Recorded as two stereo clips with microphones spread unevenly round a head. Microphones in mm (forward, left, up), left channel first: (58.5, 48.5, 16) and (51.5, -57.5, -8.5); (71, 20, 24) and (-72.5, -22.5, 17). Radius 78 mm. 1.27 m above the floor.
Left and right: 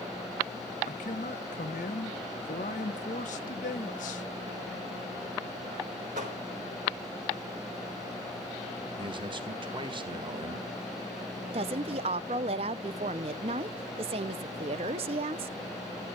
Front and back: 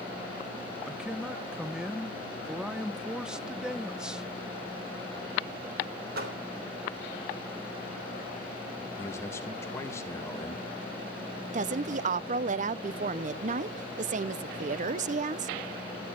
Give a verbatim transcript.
I cannot come in, for I am forced to dance. He has asked you twice now, and... Doesn't the opera let out before midnight, the same as the theaters, he asked?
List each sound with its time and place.
0.9 s a man speaking: 110° left, 1.0 m
6.2 s a door slam: 135° right, 3.5 m
9.0 s a man speaking: 55° right, 1.8 m
11.5 s a woman speaking: 125° right, 0.5 m